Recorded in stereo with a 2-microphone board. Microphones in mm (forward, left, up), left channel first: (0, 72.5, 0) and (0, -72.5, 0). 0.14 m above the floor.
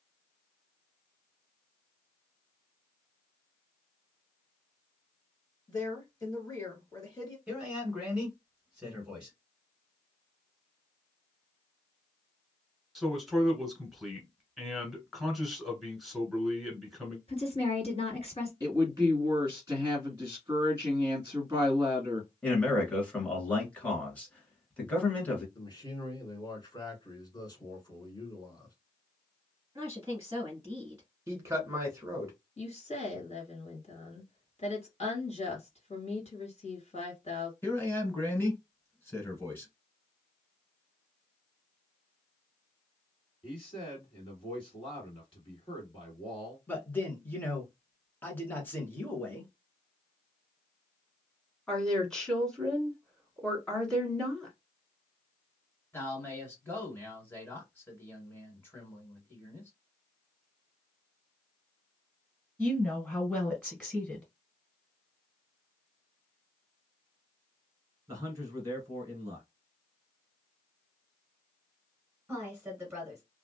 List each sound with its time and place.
5.7 s a woman speaking: 25° left (ahead or behind), 1.9 m
7.5 s a man speaking: 5° right (ahead or behind), 1.6 m
12.9 s a man speaking: centre (ahead or behind), 1.2 m
17.3 s a woman speaking: 45° left (ahead or behind), 2 m
18.6 s a woman speaking: 20° right (ahead or behind), 1.4 m
22.4 s a man speaking: 10° left (ahead or behind), 1.5 m
25.6 s a man speaking: 30° left (ahead or behind), 1.4 m
29.8 s a woman speaking: 20° right (ahead or behind), 1.1 m
31.3 s a man speaking: 20° right (ahead or behind), 1.2 m
32.6 s a woman speaking: 50° left (ahead or behind), 2 m
37.6 s a man speaking: 15° left (ahead or behind), 1.4 m
43.4 s a man speaking: 35° left (ahead or behind), 2.0 m
46.7 s a man speaking: 15° left (ahead or behind), 1.3 m
51.7 s a woman speaking: 5° left (ahead or behind), 1.2 m
55.9 s a man speaking: 15° left (ahead or behind), 1.7 m
62.6 s a woman speaking: centre (ahead or behind), 1.4 m
68.1 s a man speaking: 20° right (ahead or behind), 1.5 m
72.3 s a woman speaking: 10° right (ahead or behind), 1.5 m